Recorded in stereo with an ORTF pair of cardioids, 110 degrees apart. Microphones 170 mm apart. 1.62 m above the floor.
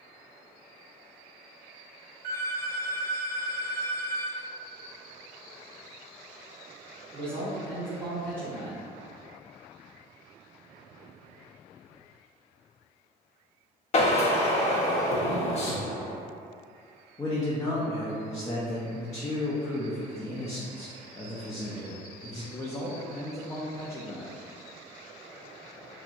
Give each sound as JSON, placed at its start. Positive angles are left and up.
{"t": 2.2, "sound": "a phone ringing", "azimuth_deg": -65, "distance_m": 1.5}
{"t": 7.1, "sound": "a man speaking", "azimuth_deg": -15, "distance_m": 1.8}
{"t": 13.9, "sound": "a drill", "azimuth_deg": 40, "distance_m": 1.0}
{"t": 17.2, "sound": "a man speaking", "azimuth_deg": 20, "distance_m": 0.7}
{"t": 22.5, "sound": "a man speaking", "azimuth_deg": 15, "distance_m": 0.6}